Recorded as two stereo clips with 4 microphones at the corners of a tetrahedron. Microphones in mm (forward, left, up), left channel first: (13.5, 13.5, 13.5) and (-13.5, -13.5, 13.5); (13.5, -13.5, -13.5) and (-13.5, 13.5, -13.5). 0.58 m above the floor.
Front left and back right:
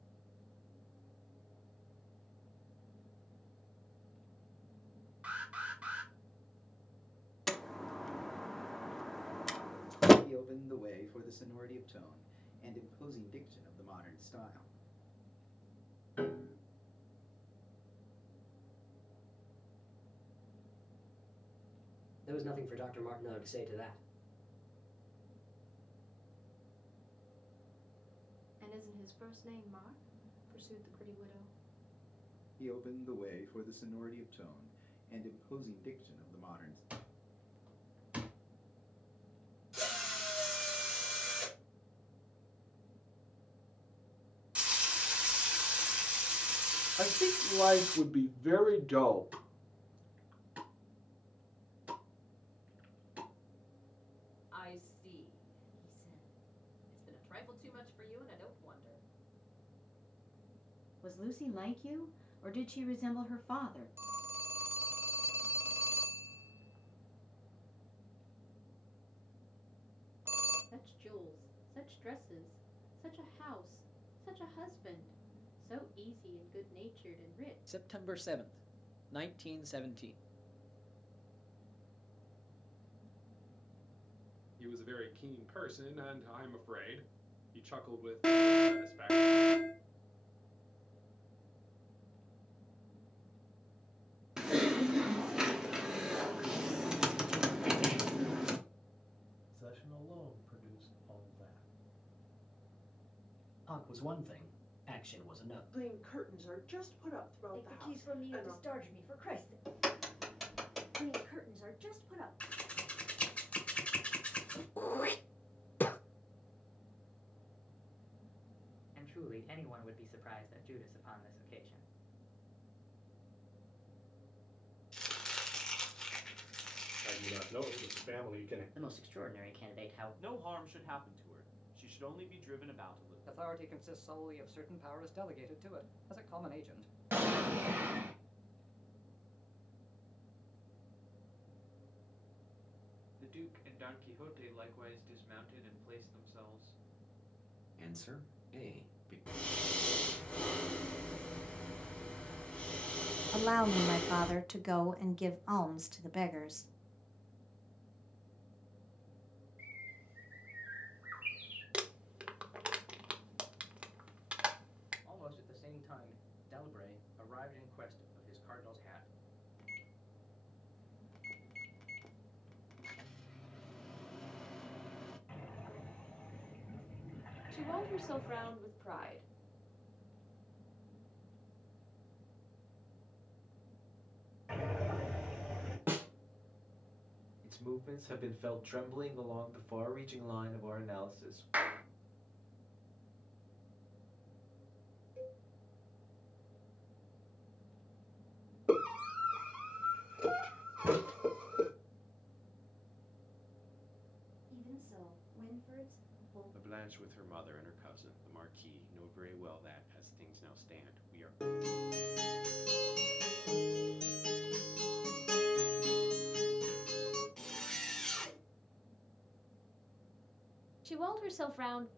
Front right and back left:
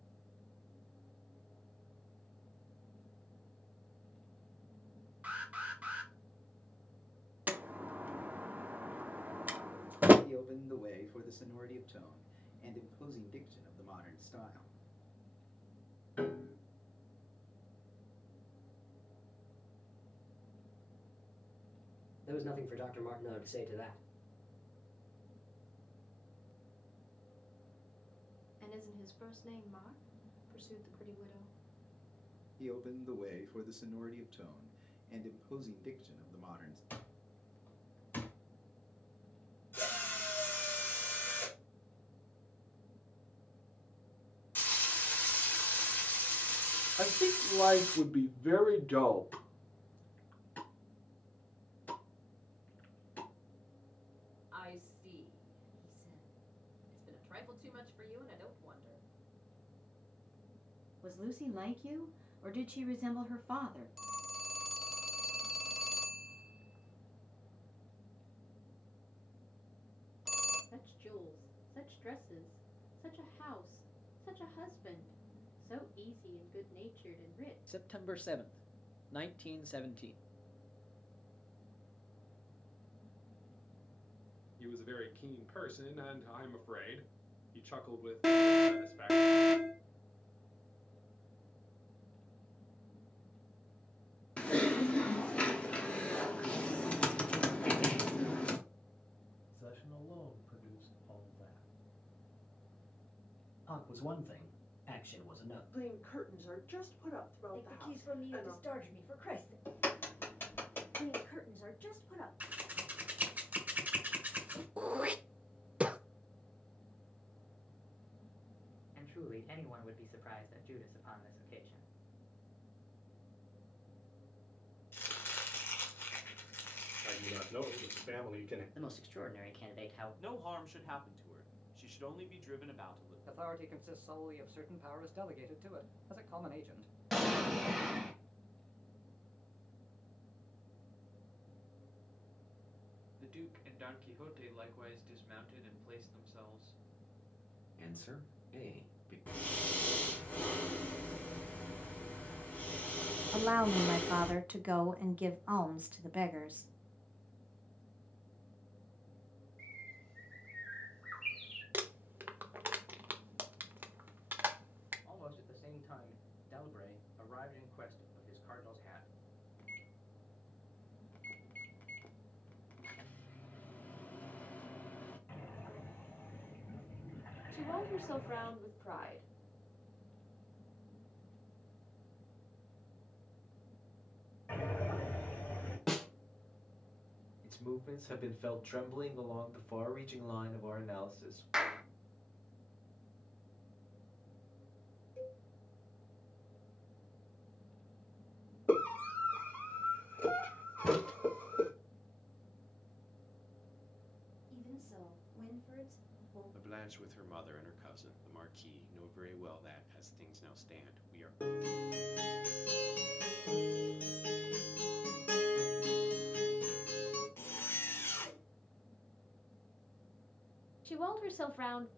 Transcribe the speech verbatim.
He opened the way for the sonority of tone and imposing diction of the modern style. There was nothing for Doctor Martineau to say to that. And isn't his first name Mark? Pursued the pretty widow. He opened the way for the sonority of tone and imposing diction of the modern style. I think life would be very dull. I see, he said. It's been a trifle too much for you, and I don't wonder. Was Lucy like you, or did she resemble her father? Such jewels, such dresses, such a house, such a husband, so easy and good-natured and rich. September seventh, nineteen seventeen. He was a very keen person, and I'm afraid he chuckled with satisfaction. Possession alone produced all that. Talk was one thing, action was another. Clean curtains are just put up throughout Take the, the house. Take the keys from me and discharge me, for Christ's sake. Clean curtains are just put up. And truly, anyone would be surprised at Judas upon this occasion. I do not know if this family can... The most extraordinary candidate, how... No harm should happen to her. She should only be driven about a little. Authority consists solely of certain powers delegated to it, as a common agent. The Duke and Don Quixote likewise dismounted and placed themselves. Answer A. B. Allow me, my father, to go and give alms to the beggars. Almost at the same time, D'Albret arrived in quest of his cardinal's hat. She rolled herself round with pride. Its movements have been felt trembling along the far-reaching line of our analysis. Even so, Winford's will... Blanche with her mother and her cousin, the Marquis, know very well that, as things now stand, we are... She walled herself round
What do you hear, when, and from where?
5.2 s an alarm: straight behind, 1.8 m
7.5 s a door slam: 125° left, 0.6 m
10.2 s a man speaking: 5° right, 1.7 m
16.2 s a piano: straight ahead, 1.1 m
22.3 s a man speaking: 30° right, 1.6 m
28.6 s a woman speaking: 100° right, 1.9 m
32.6 s a man speaking: 65° left, 1.2 m
36.9 s an alarm clock: 85° right, 1.1 m
39.7 s a drill: 55° right, 2.5 m
44.5 s frying: 75° right, 3 m
47.0 s a man speaking: 55° right, 1.3 m
49.3 s a pop: 85° right, 3.5 m
54.5 s a woman speaking: 95° left, 1.5 m
61.0 s a woman speaking: 100° left, 0.9 m
64.0 s a phone ringing: 145° right, 0.7 m
70.7 s a woman speaking: 40° right, 1.0 m
77.7 s a man speaking: 40° right, 0.7 m
84.6 s a man speaking: 80° right, 1.6 m
88.2 s an alarm: 55° left, 1.0 m
94.4 s typing on a keyboard: 75° right, 1.2 m
99.5 s a man speaking: 40° right, 3.5 m
103.7 s a man speaking: 30° right, 3 m
105.7 s a woman speaking: 20° right, 2 m
107.5 s a woman speaking: 10° right, 2 m
109.7 s a crack: 45° right, 3 m
111.0 s a woman speaking: 75° right, 1.9 m
112.4 s scissors: 95° left, 1.3 m
114.8 s throat clearing: 75° left, 0.5 m
119.0 s a man speaking: 15° right, 1.9 m
124.9 s chopping: 30° right, 1.0 m
127.0 s a man speaking: 170° right, 2 m
128.8 s a man speaking: 110° right, 1.2 m
130.2 s a man speaking: 140° right, 1.1 m
133.3 s a man speaking: 155° left, 1.0 m
137.1 s an explosion: 135° right, 1.5 m
143.2 s a man speaking: 165° right, 1.7 m
147.8 s a man speaking: 30° right, 1.9 m
149.3 s breathing: 10° right, 2.5 m
153.3 s a woman speaking: 150° left, 0.8 m
159.6 s a bird: 115° right, 2 m
161.7 s crumpling: 165° left, 0.6 m
165.1 s a man speaking: 55° right, 1.7 m
169.6 s a microwave: 30° right, 0.7 m
175.3 s breathing: 20° right, 1.4 m
177.5 s a woman speaking: 30° right, 3 m
184.5 s breathing: 60° right, 3 m
185.9 s a snare drum: 125° right, 1.2 m
187.4 s a man speaking: 95° right, 2.5 m
191.5 s a clap: 155° right, 0.6 m
195.2 s a cowbell: 95° right, 1.4 m
198.7 s a scream: 80° right, 3 m
200.8 s a crack: 115° right, 1.9 m
204.5 s a woman speaking: 135° right, 1.8 m
206.5 s a man speaking: 145° right, 0.9 m
211.4 s a guitar: 20° right, 1.6 m
217.4 s a zipper: 35° right, 0.7 m
220.8 s a woman speaking: 60° right, 0.9 m